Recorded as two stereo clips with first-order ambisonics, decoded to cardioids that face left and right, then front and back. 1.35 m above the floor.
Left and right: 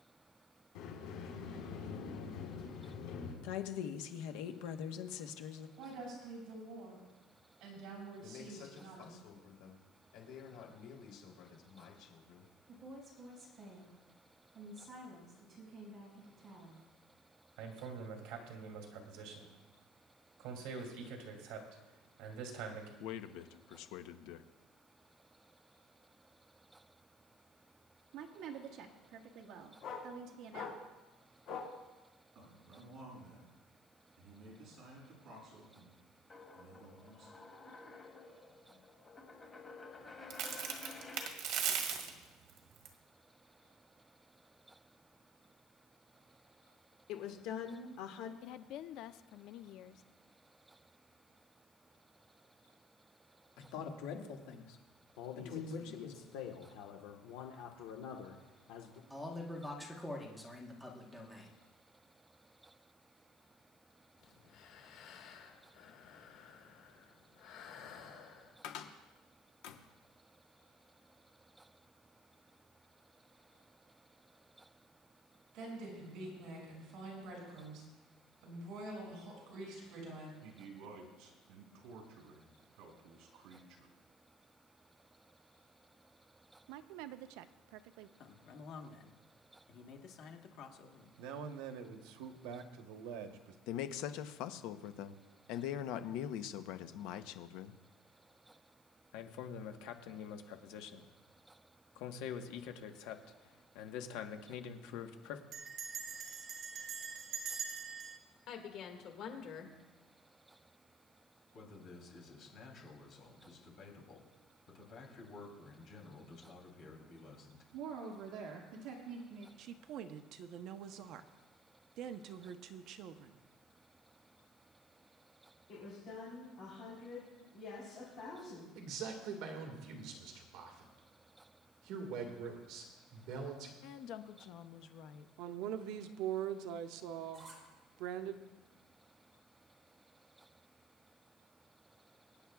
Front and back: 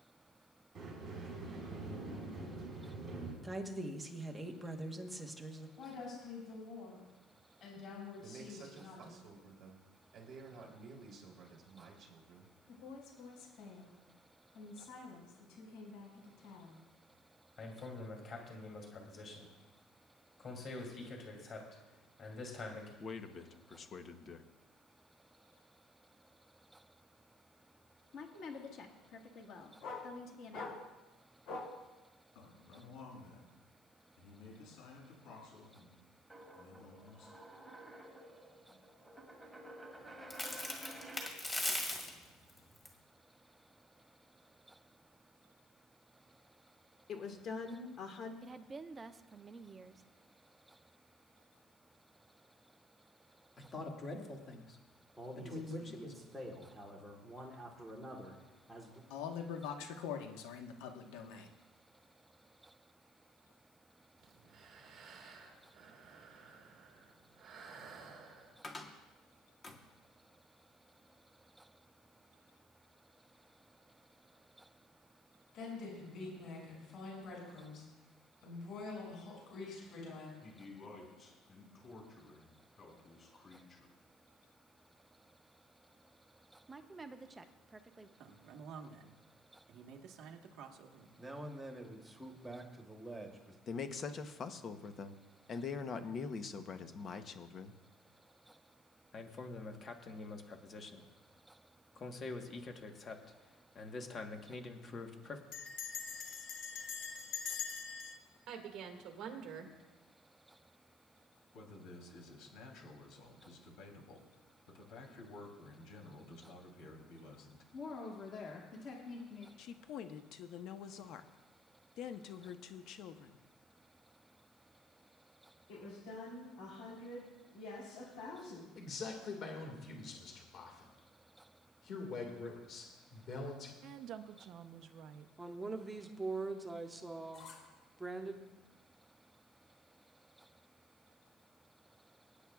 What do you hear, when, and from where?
0.8 s a sliding door: 110° left, 4.5 m
3.4 s a woman speaking: 95° left, 1.2 m
5.8 s a woman speaking: 50° right, 7 m
8.2 s a man speaking: 120° left, 3 m
12.7 s a woman speaking: 15° right, 5 m
17.6 s a man speaking: 65° right, 2.5 m
23.0 s a man speaking: 65° left, 0.8 m
28.1 s a woman speaking: 50° right, 1.6 m
29.8 s a dog barking: 40° left, 5 m
32.4 s a man speaking: 30° right, 7 m
36.3 s a dropped coin: 95° left, 1.2 m
40.3 s a crack: 80° right, 1.8 m
47.1 s a woman speaking: 60° left, 1.6 m
48.4 s a woman speaking: 110° left, 0.5 m
53.6 s a man speaking: 70° left, 1.9 m
55.2 s a man speaking: 90° left, 1.3 m
59.1 s a man speaking: straight ahead, 1.2 m
64.2 s breathing: 125° left, 1.8 m
68.6 s a cupboard door: 75° left, 1.1 m
75.5 s a woman speaking: 50° right, 6.5 m
80.4 s a man speaking: 65° right, 3.5 m
86.7 s a woman speaking: 100° right, 0.6 m
88.2 s a man speaking: 135° left, 1.3 m
91.2 s a man speaking: 95° right, 1.0 m
93.7 s a man speaking: 65° left, 0.8 m
99.1 s a man speaking: 65° left, 1.2 m
105.5 s a bell: 35° right, 1.8 m
108.5 s a woman speaking: 135° left, 1.9 m
111.5 s a man speaking: 35° left, 3 m
117.7 s a woman speaking: 55° right, 1.4 m
119.6 s a woman speaking: 45° right, 0.8 m
125.7 s a woman speaking: 35° left, 4 m
128.8 s a man speaking: 55° right, 1.8 m
133.8 s a woman speaking: 130° left, 0.7 m
135.4 s a woman speaking: 100° right, 0.8 m
137.3 s a squeak: 40° right, 3 m